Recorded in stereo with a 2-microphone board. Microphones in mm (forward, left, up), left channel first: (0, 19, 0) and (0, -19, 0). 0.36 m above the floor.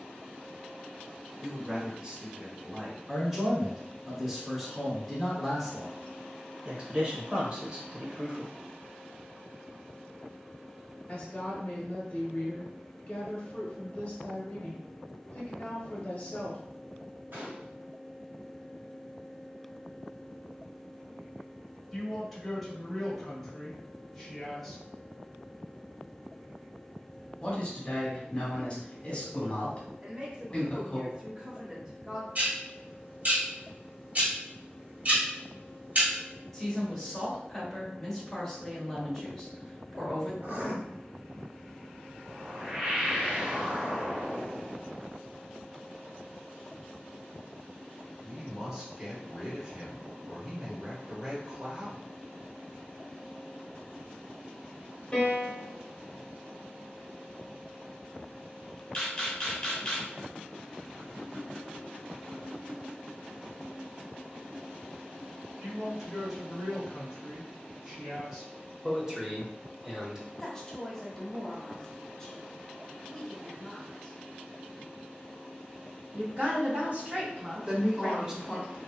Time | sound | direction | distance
1.4 | a man speaking | 20° right (ahead or behind) | 1.1 m
3.1 | a man speaking | 5° right (ahead or behind) | 1.0 m
6.7 | a man speaking | 30° right (ahead or behind) | 1.0 m
11.1 | a woman speaking | 30° left (ahead or behind) | 1.0 m
17.3 | a gunshot | 55° right (ahead or behind) | 1.7 m
21.9 | a man speaking | centre (ahead or behind) | 1.2 m
27.4 | a man speaking | 30° left (ahead or behind) | 1.3 m
30.0 | a woman speaking | 25° right (ahead or behind) | 0.8 m
32.4 | ticking | 50° right (ahead or behind) | 1.8 m
36.5 | a woman speaking | centre (ahead or behind) | 1.6 m
40.4 | writing | 60° right (ahead or behind) | 1.3 m
42.2 | a whoosh | 30° right (ahead or behind) | 0.9 m
48.2 | a man speaking | 20° right (ahead or behind) | 1.1 m
55.1 | a piano | 15° left (ahead or behind) | 1.5 m
58.9 | a camera shutter | 30° left (ahead or behind) | 1.5 m
65.6 | a man speaking | 20° right (ahead or behind) | 1.4 m
68.8 | a man speaking | 20° right (ahead or behind) | 0.8 m
70.4 | a woman speaking | 15° left (ahead or behind) | 0.9 m
76.1 | a woman speaking | 45° right (ahead or behind) | 1.9 m
77.7 | a woman speaking | 20° right (ahead or behind) | 0.9 m